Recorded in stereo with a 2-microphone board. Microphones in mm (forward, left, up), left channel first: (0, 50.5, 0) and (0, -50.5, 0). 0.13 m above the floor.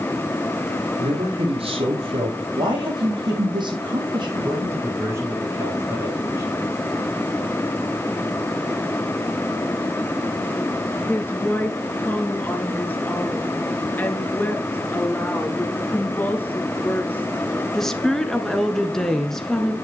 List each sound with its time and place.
1.0 s a man speaking: 75° right (ahead or behind), 5 m; by 2.4 s 70° right (ahead or behind), 4 m
2.5 s a man speaking: 50° right (ahead or behind), 5 m
4.4 s a man speaking: 25° right (ahead or behind), 7.5 m
11.1 s a woman speaking: 20° left (ahead or behind), 2.5 m
17.8 s a woman speaking: 5° left (ahead or behind), 1.4 m